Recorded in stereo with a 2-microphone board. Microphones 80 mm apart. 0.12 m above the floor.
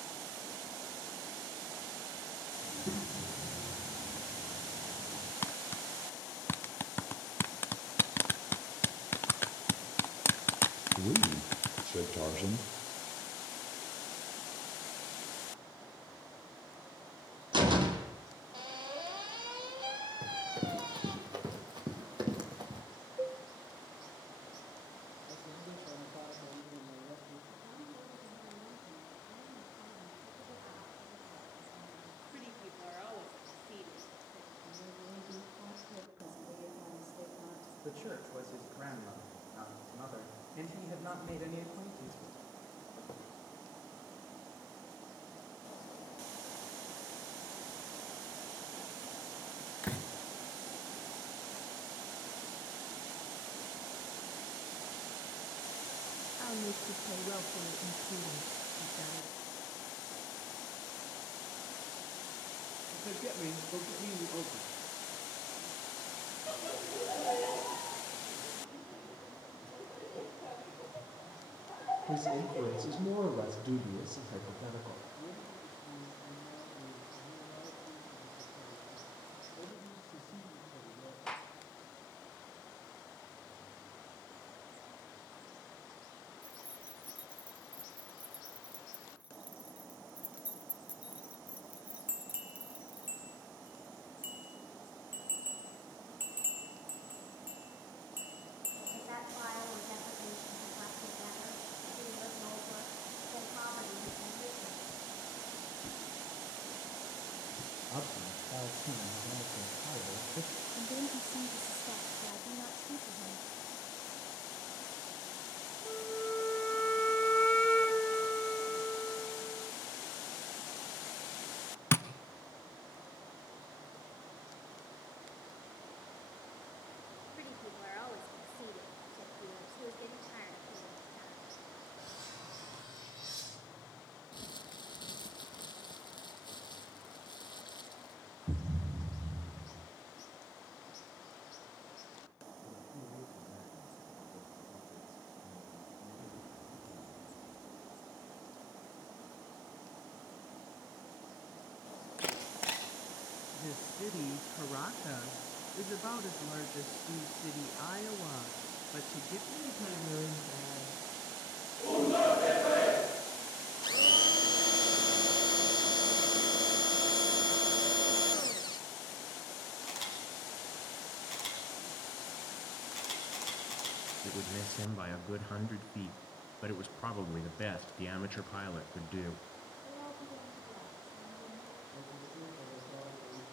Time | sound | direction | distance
2.6 | a child speaking | 40° left (ahead or behind) | 1.7 m
5.4 | tapping | 25° left (ahead or behind) | 0.6 m
11.0 | a man speaking | 15° right (ahead or behind) | 3 m
17.5 | a door slam | 75° right (ahead or behind) | 3.5 m
20.2 | running footsteps | 50° right (ahead or behind) | 6 m
23.2 | a cowbell | 25° right (ahead or behind) | 1.3 m
25.3 | a man speaking | 65° right (ahead or behind) | 4 m
27.5 | a woman speaking | 80° right | 8 m
32.3 | a woman speaking | 5° right (ahead or behind) | 3 m
34.6 | a woman speaking | 30° right (ahead or behind) | 5.5 m
37.8 | a man speaking | 35° right (ahead or behind) | 6.5 m
41.3 | a whoosh | 55° right (ahead or behind) | 3.5 m
43.0 | a squeak | 45° left (ahead or behind) | 3 m
49.8 | a door slam | 20° left (ahead or behind) | 1.4 m
56.4 | a woman speaking | 25° left (ahead or behind) | 1.3 m
62.9 | a man speaking | 5° right (ahead or behind) | 2.5 m
66.5 | laughter | 10° left (ahead or behind) | 3 m
72.1 | a man speaking | 70° right (ahead or behind) | 6.5 m
75.2 | a man speaking | 35° left (ahead or behind) | 4.5 m
81.3 | a gunshot | 10° left (ahead or behind) | 1.8 m
86.4 | keys jangling | 15° right (ahead or behind) | 1.3 m
92.1 | a bell | 25° right (ahead or behind) | 3 m
98.9 | a woman speaking | 50° right (ahead or behind) | 7 m
104.1 | a whoosh | 55° right (ahead or behind) | 2.5 m
107.9 | a man speaking | 40° right (ahead or behind) | 3.5 m
110.8 | a woman speaking | 35° left (ahead or behind) | 1.5 m
115.8 | a flute | 15° left (ahead or behind) | 0.8 m
121.9 | tapping | 30° left (ahead or behind) | 0.7 m
127.4 | a woman speaking | 30° left (ahead or behind) | 2 m
132.0 | cutlery clinking | 45° right (ahead or behind) | 7.5 m
134.3 | crumpling | 70° left (ahead or behind) | 1.2 m
138.5 | a thud | 50° right (ahead or behind) | 0.5 m
142.6 | a man speaking | 40° right (ahead or behind) | 4 m
146.2 | an explosion | 75° right (ahead or behind) | 5 m
152.2 | a camera shutter | 25° right (ahead or behind) | 3 m
153.5 | a woman speaking | 15° left (ahead or behind) | 1.1 m
159.5 | a woman speaking | 15° right (ahead or behind) | 5.5 m
161.8 | a shout | 5° left (ahead or behind) | 7 m
163.8 | a blender | 60° left (ahead or behind) | 0.6 m
169.8 | a camera shutter | centre (ahead or behind) | 6 m
174.2 | a man speaking | 20° left (ahead or behind) | 1.2 m
179.8 | a woman speaking | 45° right (ahead or behind) | 8 m
181.9 | a man speaking | 70° right (ahead or behind) | 9 m